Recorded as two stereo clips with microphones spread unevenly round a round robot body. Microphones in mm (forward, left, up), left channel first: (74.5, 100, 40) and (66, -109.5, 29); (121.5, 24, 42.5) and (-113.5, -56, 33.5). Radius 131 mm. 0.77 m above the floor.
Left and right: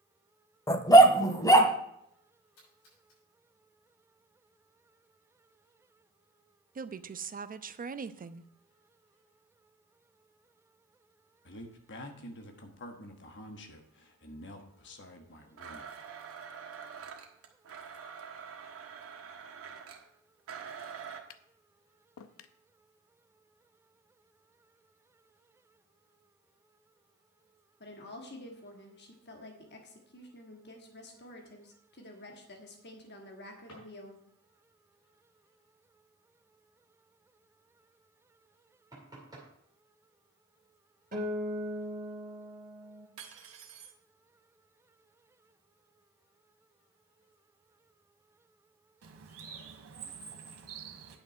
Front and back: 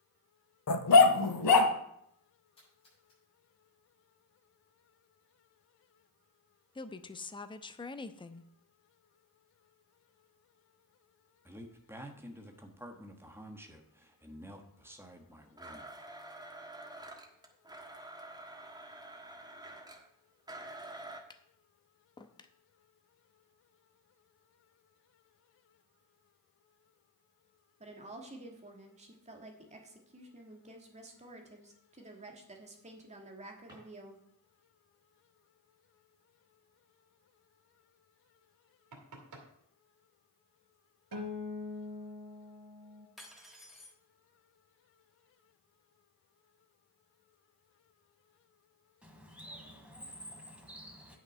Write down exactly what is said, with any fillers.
He'll be too savage for anything. I leaped back into the compartment of the Han ship and knelt beside my wife. But in all she did for him, she felt like the executioner who gives restoratives to the wretch that has fainted on the rack of the wheel.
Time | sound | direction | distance
0.7 | a dog barking | 20° left | 0.6 m
2.6 | a splash | 90° left | 6.5 m
6.8 | a woman speaking | 50° right | 0.7 m
11.4 | a man speaking | 120° left | 1.3 m
15.6 | a blender | 85° right | 1.4 m
21.3 | tapping | 95° left | 0.6 m
27.8 | a woman speaking | 135° left | 1.4 m
33.7 | a drawer | 120° left | 6 m
38.9 | knocking | 170° right | 2.5 m
41.1 | a guitar | 155° right | 3.5 m
43.2 | cutlery clinking | 70° right | 1.9 m
49.0 | a bird | 75° right | 1.6 m